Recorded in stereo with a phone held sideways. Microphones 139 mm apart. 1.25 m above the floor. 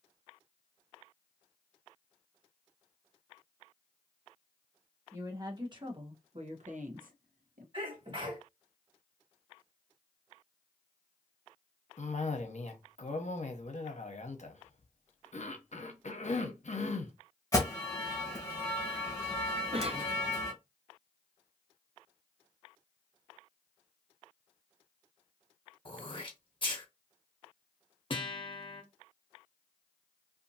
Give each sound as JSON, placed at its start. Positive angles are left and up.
{"t": 5.1, "sound": "a woman speaking", "side_deg": -25, "distance_m": 1.3}
{"t": 7.7, "sound": "a sneeze", "side_deg": -35, "distance_m": 1.7}
{"t": 12.0, "sound": "a cough", "side_deg": 55, "distance_m": 0.8}
{"t": 17.5, "sound": "an alarm", "side_deg": 25, "distance_m": 1.3}
{"t": 19.7, "sound": "a cough", "side_deg": -45, "distance_m": 0.6}
{"t": 25.9, "sound": "throat clearing", "side_deg": 40, "distance_m": 0.8}
{"t": 28.1, "sound": "a guitar", "side_deg": 40, "distance_m": 0.7}